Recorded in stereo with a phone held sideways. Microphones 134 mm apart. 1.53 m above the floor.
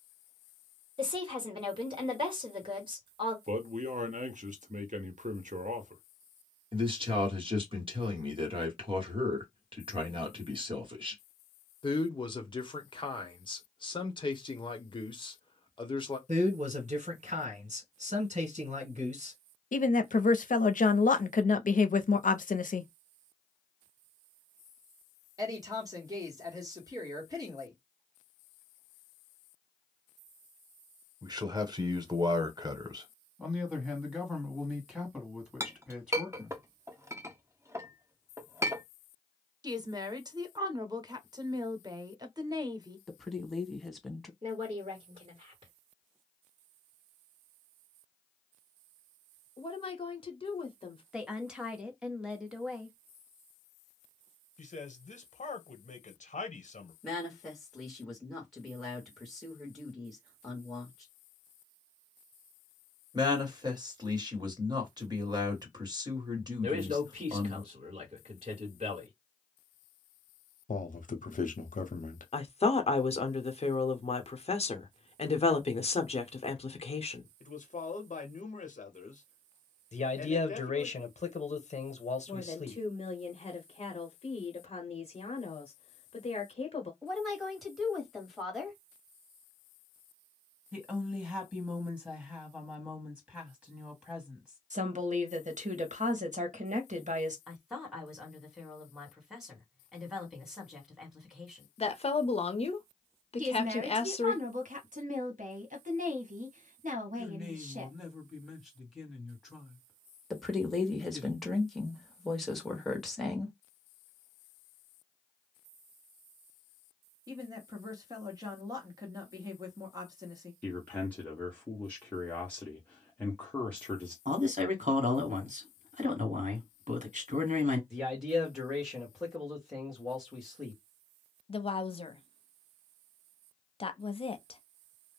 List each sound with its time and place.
1.0 s a woman speaking: 40° right (ahead or behind), 1.4 m
3.5 s a man speaking: 70° right (ahead or behind), 0.7 m
6.7 s a man speaking: 40° right (ahead or behind), 1.2 m
11.8 s a man speaking: 40° left (ahead or behind), 0.9 m
16.3 s a man speaking: 60° right (ahead or behind), 1.6 m
19.7 s a woman speaking: 85° left, 0.5 m
25.4 s a woman speaking: 25° right (ahead or behind), 1.4 m
31.2 s a man speaking: 30° right (ahead or behind), 0.7 m
33.4 s a man speaking: 5° right (ahead or behind), 1.7 m
35.6 s a clink: 20° right (ahead or behind), 0.5 m
39.6 s a woman speaking: 30° right (ahead or behind), 0.6 m
43.1 s a woman speaking: centre (ahead or behind), 0.7 m
44.4 s a woman speaking: 45° right (ahead or behind), 1.3 m
49.6 s a woman speaking: 40° left (ahead or behind), 0.9 m
51.1 s a woman speaking: 5° right (ahead or behind), 1.0 m
54.6 s a man speaking: 65° left (ahead or behind), 0.9 m
57.0 s a woman speaking: centre (ahead or behind), 1.1 m
63.1 s a woman speaking: 30° right (ahead or behind), 1.4 m
66.6 s a man speaking: 50° right (ahead or behind), 1.3 m
70.7 s a man speaking: 80° left, 0.7 m
72.3 s a woman speaking: 50° left (ahead or behind), 0.8 m
77.4 s a man speaking: 75° left (ahead or behind), 0.8 m
79.9 s a man speaking: 60° left (ahead or behind), 0.9 m
82.3 s a woman speaking: 45° left (ahead or behind), 0.9 m
87.0 s a woman speaking: centre (ahead or behind), 1.4 m
90.7 s a woman speaking: 10° right (ahead or behind), 1.7 m
94.7 s a woman speaking: 70° right (ahead or behind), 1.0 m
97.5 s a woman speaking: centre (ahead or behind), 1.6 m
101.8 s a woman speaking: 50° left (ahead or behind), 0.7 m
103.4 s a woman speaking: 75° right (ahead or behind), 0.9 m
107.2 s a man speaking: centre (ahead or behind), 1.5 m
110.3 s a woman speaking: centre (ahead or behind), 1.1 m
117.3 s a woman speaking: 30° right (ahead or behind), 1.2 m
120.6 s a man speaking: 10° left (ahead or behind), 0.8 m
124.2 s a man speaking: 65° right (ahead or behind), 1.3 m
127.9 s a man speaking: 5° right (ahead or behind), 1.1 m
131.5 s a woman speaking: 45° left (ahead or behind), 0.5 m